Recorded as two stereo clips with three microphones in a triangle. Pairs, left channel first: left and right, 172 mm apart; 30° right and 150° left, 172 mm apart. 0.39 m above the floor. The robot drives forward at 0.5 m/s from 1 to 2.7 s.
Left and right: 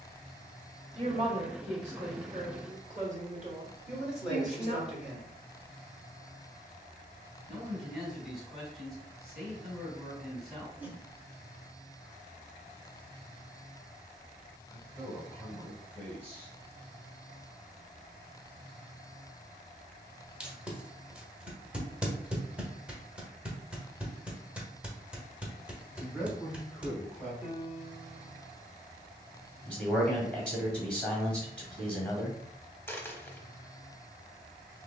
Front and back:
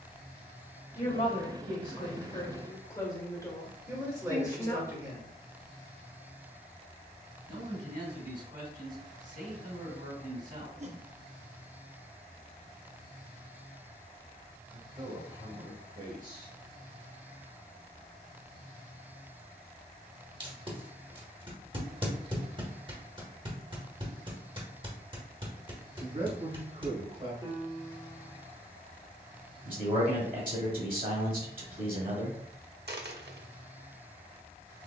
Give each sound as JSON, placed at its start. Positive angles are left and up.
{"t": 1.0, "sound": "a woman speaking", "azimuth_deg": -55, "distance_m": 1.8}
{"t": 3.9, "sound": "a man speaking", "azimuth_deg": -170, "distance_m": 1.5}
{"t": 7.5, "sound": "a man speaking", "azimuth_deg": 180, "distance_m": 2.5}
{"t": 10.8, "sound": "a whoosh", "azimuth_deg": -165, "distance_m": 0.6}
{"t": 14.7, "sound": "a man speaking", "azimuth_deg": 165, "distance_m": 1.4}
{"t": 20.4, "sound": "tape being pulled", "azimuth_deg": -170, "distance_m": 1.1}
{"t": 26.0, "sound": "a man speaking", "azimuth_deg": 170, "distance_m": 2.5}
{"t": 27.4, "sound": "a piano", "azimuth_deg": -165, "distance_m": 1.2}
{"t": 29.6, "sound": "a man speaking", "azimuth_deg": 175, "distance_m": 2.0}
{"t": 32.9, "sound": "a dropped coin", "azimuth_deg": 165, "distance_m": 0.6}